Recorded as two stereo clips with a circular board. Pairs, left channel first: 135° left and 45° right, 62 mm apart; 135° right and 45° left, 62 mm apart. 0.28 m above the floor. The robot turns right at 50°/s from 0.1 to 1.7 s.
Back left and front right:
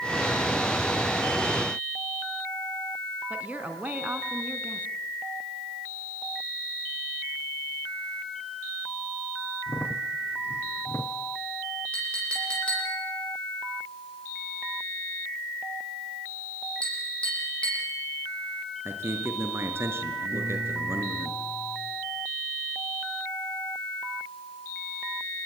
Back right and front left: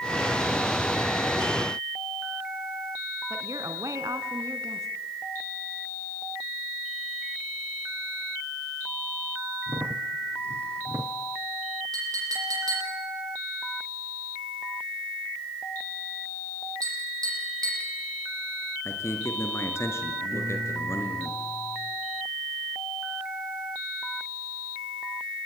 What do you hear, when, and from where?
3.3 s a woman speaking: 20° left, 2.5 m
9.7 s a crack: 90° left, 1.4 m
11.9 s a clink: 60° left, 8 m
18.9 s a man speaking: 90° right, 4 m
20.3 s a piano: 5° right, 4.5 m